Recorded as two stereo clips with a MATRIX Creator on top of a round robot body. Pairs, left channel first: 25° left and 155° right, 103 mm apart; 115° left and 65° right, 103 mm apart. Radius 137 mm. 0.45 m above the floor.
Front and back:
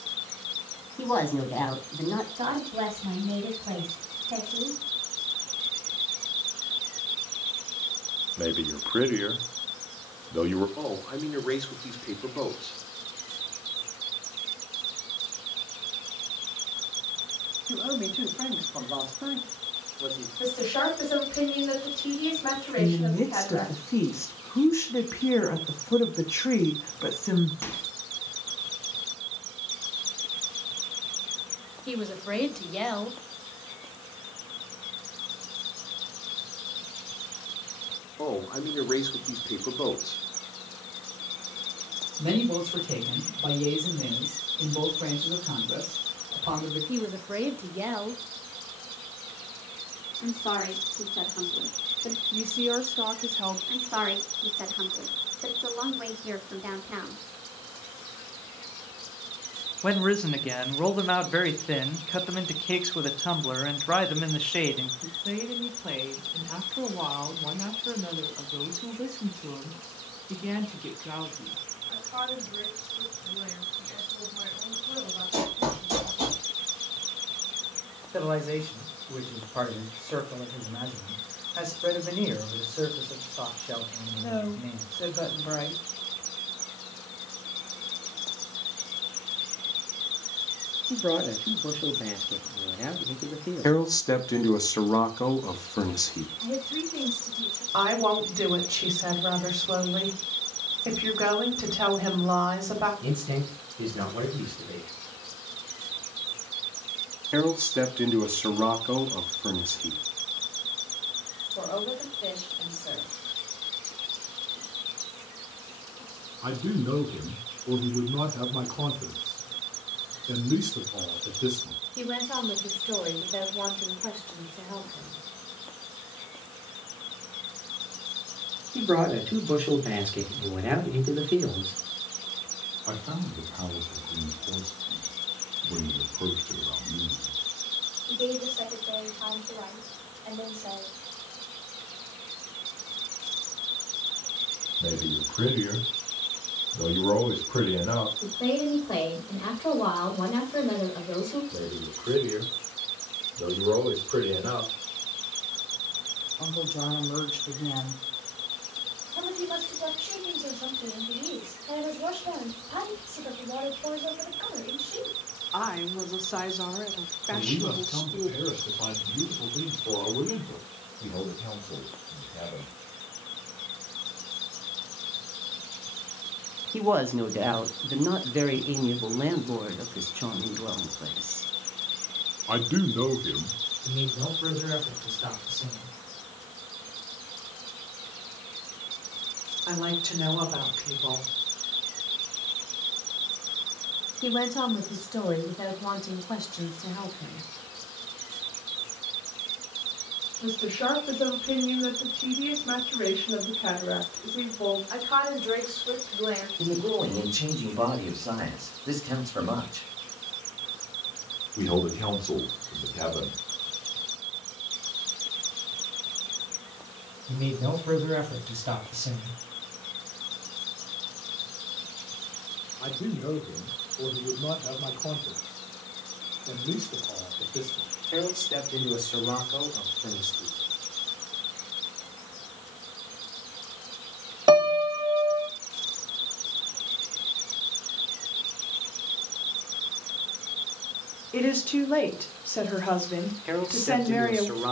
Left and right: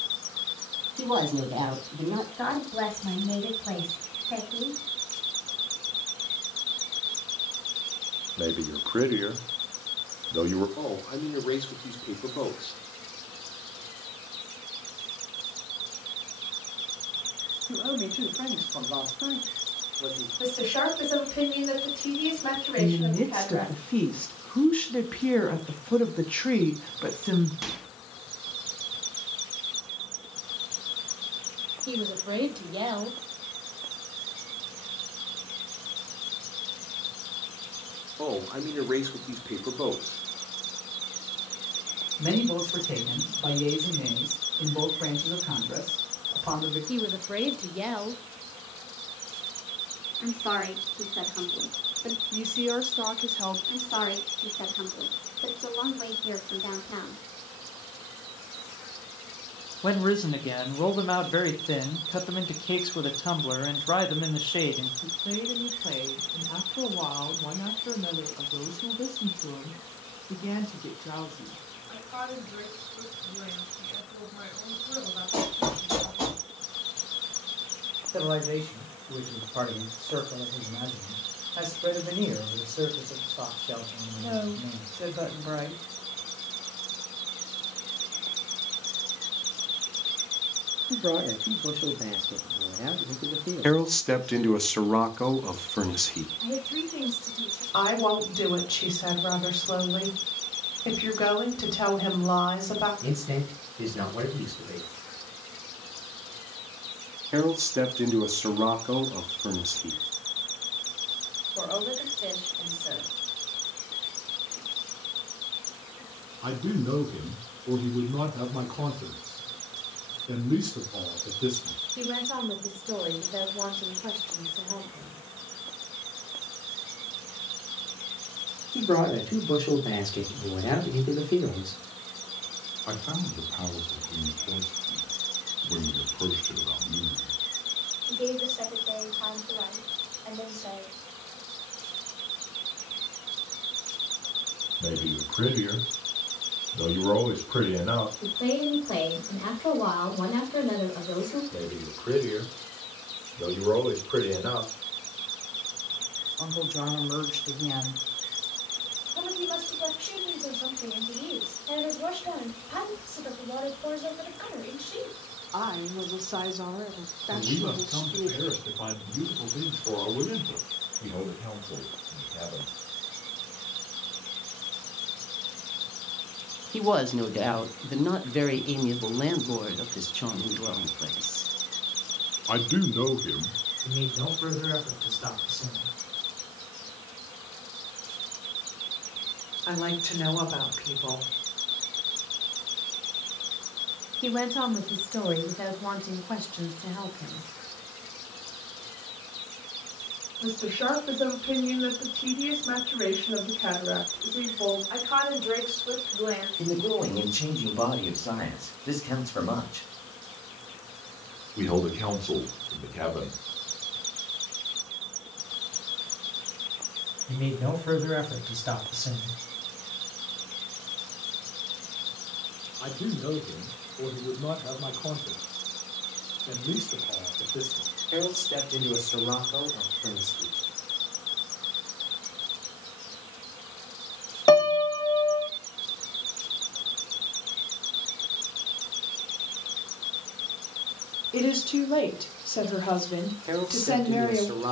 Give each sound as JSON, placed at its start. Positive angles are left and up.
{"t": 1.0, "sound": "a woman speaking", "azimuth_deg": -45, "distance_m": 1.2}
{"t": 2.4, "sound": "a woman speaking", "azimuth_deg": -165, "distance_m": 2.5}
{"t": 8.4, "sound": "a man speaking", "azimuth_deg": -85, "distance_m": 0.8}
{"t": 10.8, "sound": "a man speaking", "azimuth_deg": 105, "distance_m": 1.1}
{"t": 17.7, "sound": "a man speaking", "azimuth_deg": -105, "distance_m": 1.3}
{"t": 20.4, "sound": "a woman speaking", "azimuth_deg": 65, "distance_m": 3.0}
{"t": 22.8, "sound": "a woman speaking", "azimuth_deg": 50, "distance_m": 1.1}
{"t": 27.6, "sound": "a microwave", "azimuth_deg": 15, "distance_m": 0.8}
{"t": 31.9, "sound": "a woman speaking", "azimuth_deg": -60, "distance_m": 1.1}
{"t": 38.2, "sound": "a man speaking", "azimuth_deg": -15, "distance_m": 0.9}
{"t": 42.2, "sound": "a man speaking", "azimuth_deg": -135, "distance_m": 2.5}
{"t": 46.9, "sound": "a woman speaking", "azimuth_deg": -140, "distance_m": 0.7}
{"t": 50.2, "sound": "a woman speaking", "azimuth_deg": 10, "distance_m": 1.1}
{"t": 52.3, "sound": "a woman speaking", "azimuth_deg": -135, "distance_m": 0.9}
{"t": 53.7, "sound": "a woman speaking", "azimuth_deg": 135, "distance_m": 1.2}
{"t": 59.8, "sound": "a man speaking", "azimuth_deg": 100, "distance_m": 1.0}
{"t": 65.0, "sound": "a woman speaking", "azimuth_deg": 125, "distance_m": 1.1}
{"t": 71.9, "sound": "a woman speaking", "azimuth_deg": -160, "distance_m": 3.0}
{"t": 75.3, "sound": "running footsteps", "azimuth_deg": -140, "distance_m": 1.7}
{"t": 78.1, "sound": "a man speaking", "azimuth_deg": -90, "distance_m": 1.3}
{"t": 84.2, "sound": "a woman speaking", "azimuth_deg": -25, "distance_m": 1.1}
{"t": 90.9, "sound": "a man speaking", "azimuth_deg": -45, "distance_m": 0.7}
{"t": 93.6, "sound": "a man speaking", "azimuth_deg": 25, "distance_m": 0.8}
{"t": 96.4, "sound": "a woman speaking", "azimuth_deg": 65, "distance_m": 1.8}
{"t": 97.7, "sound": "a woman speaking", "azimuth_deg": 155, "distance_m": 1.5}
{"t": 103.0, "sound": "a man speaking", "azimuth_deg": -115, "distance_m": 2.0}
{"t": 107.3, "sound": "a man speaking", "azimuth_deg": -100, "distance_m": 0.9}
{"t": 111.5, "sound": "a woman speaking", "azimuth_deg": 35, "distance_m": 2.5}
{"t": 116.4, "sound": "a man speaking", "azimuth_deg": -110, "distance_m": 2.0}
{"t": 122.0, "sound": "a woman speaking", "azimuth_deg": -40, "distance_m": 1.4}
{"t": 128.8, "sound": "a man speaking", "azimuth_deg": 130, "distance_m": 1.5}
{"t": 132.9, "sound": "a man speaking", "azimuth_deg": -165, "distance_m": 1.5}
{"t": 138.1, "sound": "a woman speaking", "azimuth_deg": -160, "distance_m": 2.5}
{"t": 144.8, "sound": "a man speaking", "azimuth_deg": 45, "distance_m": 2.5}
{"t": 148.2, "sound": "a woman speaking", "azimuth_deg": 75, "distance_m": 2.0}
{"t": 151.5, "sound": "a man speaking", "azimuth_deg": -150, "distance_m": 3.0}
{"t": 156.4, "sound": "a woman speaking", "azimuth_deg": 20, "distance_m": 1.6}
{"t": 159.2, "sound": "a woman speaking", "azimuth_deg": -155, "distance_m": 3.0}
{"t": 165.5, "sound": "a woman speaking", "azimuth_deg": -60, "distance_m": 0.9}
{"t": 167.3, "sound": "a man speaking", "azimuth_deg": 40, "distance_m": 2.5}
{"t": 171.0, "sound": "a man speaking", "azimuth_deg": 45, "distance_m": 2.5}
{"t": 176.7, "sound": "a woman speaking", "azimuth_deg": 180, "distance_m": 0.8}
{"t": 182.5, "sound": "a man speaking", "azimuth_deg": 160, "distance_m": 0.7}
{"t": 183.8, "sound": "a man speaking", "azimuth_deg": -165, "distance_m": 3.0}
{"t": 189.7, "sound": "a woman speaking", "azimuth_deg": 175, "distance_m": 1.7}
{"t": 194.2, "sound": "a woman speaking", "azimuth_deg": 50, "distance_m": 1.1}
{"t": 200.4, "sound": "a woman speaking", "azimuth_deg": 55, "distance_m": 2.5}
{"t": 204.9, "sound": "a woman speaking", "azimuth_deg": -125, "distance_m": 2.5}
{"t": 206.6, "sound": "a man speaking", "azimuth_deg": 160, "distance_m": 1.7}
{"t": 211.6, "sound": "a man speaking", "azimuth_deg": 30, "distance_m": 1.7}
{"t": 217.3, "sound": "a man speaking", "azimuth_deg": -155, "distance_m": 3.0}
{"t": 222.8, "sound": "a man speaking", "azimuth_deg": 65, "distance_m": 1.1}
{"t": 228.1, "sound": "a man speaking", "azimuth_deg": 65, "distance_m": 2.0}
{"t": 234.5, "sound": "a piano", "azimuth_deg": 160, "distance_m": 0.6}
{"t": 241.3, "sound": "a woman speaking", "azimuth_deg": 95, "distance_m": 1.2}
{"t": 243.4, "sound": "a man speaking", "azimuth_deg": -85, "distance_m": 1.0}